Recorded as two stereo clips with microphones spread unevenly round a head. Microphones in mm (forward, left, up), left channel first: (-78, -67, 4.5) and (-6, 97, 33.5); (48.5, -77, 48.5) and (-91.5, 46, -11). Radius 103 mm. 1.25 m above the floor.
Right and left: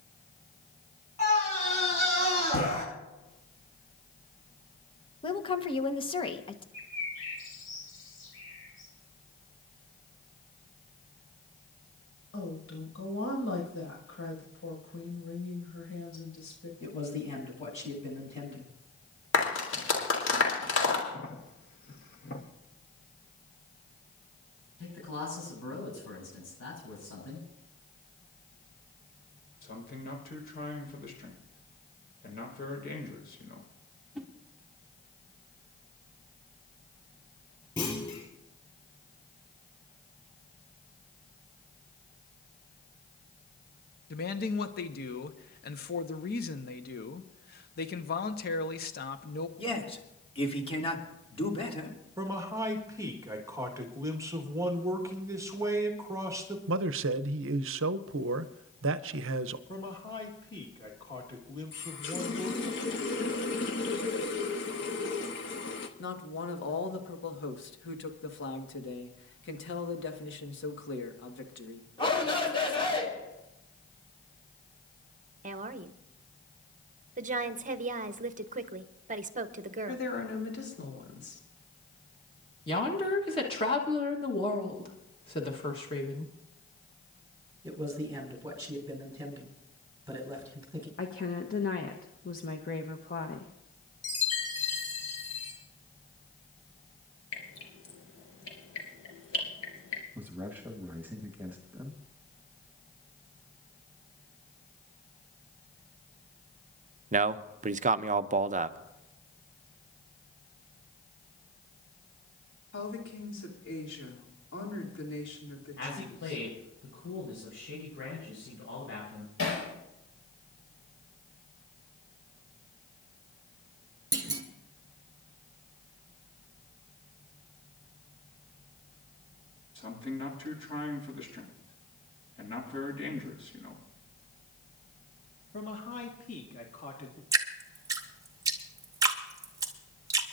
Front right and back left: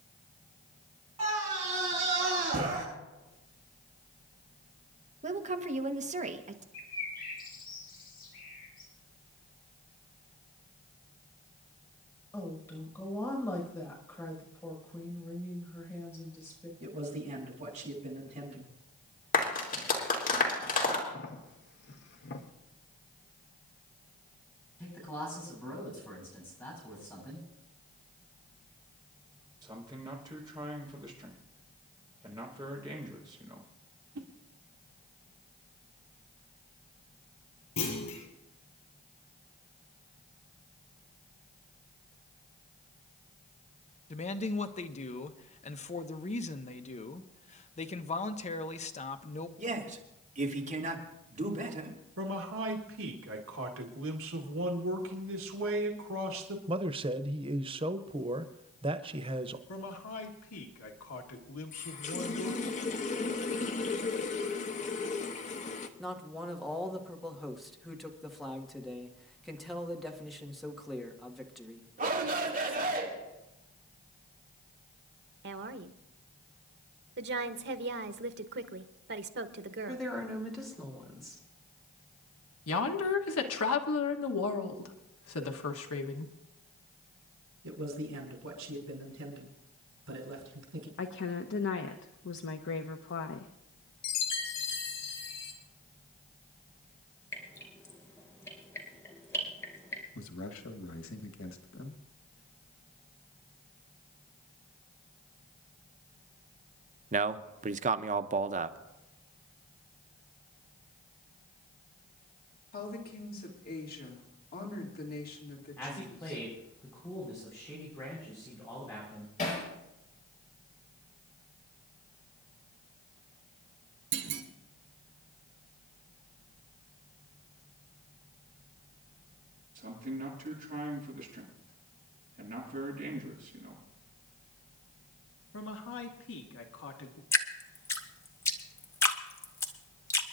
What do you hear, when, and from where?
1.2 s a scream: 165° right, 7.5 m; by 2.8 s 170° right, 7 m
5.2 s a woman speaking: 175° right, 1.3 m
6.7 s a bird: 90° right, 4.5 m
12.3 s a woman speaking: 120° right, 5.5 m
16.8 s a man speaking: 165° right, 9 m
19.3 s a clap: 85° right, 3 m
21.1 s a crack: 80° right, 1.1 m
24.8 s a man speaking: 120° right, 9.5 m
29.6 s a man speaking: 150° right, 4.5 m
34.1 s a whoosh: 150° left, 1.4 m
37.8 s a clunk: 35° right, 7 m
44.1 s a man speaking: 105° right, 1.0 m
49.6 s a man speaking: 170° right, 2.5 m
52.2 s a man speaking: 140° left, 1.5 m
56.7 s a man speaking: 70° left, 0.6 m
59.7 s a man speaking: 45° right, 1.5 m
61.7 s a running tap: 75° right, 0.9 m
66.0 s a man speaking: 130° right, 1.6 m
72.0 s a shout: 175° right, 4 m
75.4 s a woman speaking: 115° left, 1.0 m
79.9 s a woman speaking: 135° right, 3.5 m
82.7 s a woman speaking: 45° right, 1.2 m
87.6 s a man speaking: 140° left, 5.5 m
91.0 s a woman speaking: 60° right, 0.8 m
94.0 s a chime: 55° right, 3.5 m
97.3 s dripping: 110° right, 3.5 m
100.2 s a man speaking: 15° right, 1.3 m
107.1 s a man speaking: 115° left, 0.6 m
112.7 s a woman speaking: 80° right, 2.5 m
115.8 s a man speaking: 120° right, 4.5 m
119.4 s hammering: 90° right, 9.5 m
124.1 s a clunk: 130° left, 1.7 m
129.8 s a man speaking: 175° right, 9.5 m
135.5 s a man speaking: 65° right, 1.6 m
137.3 s dripping: 10° left, 0.7 m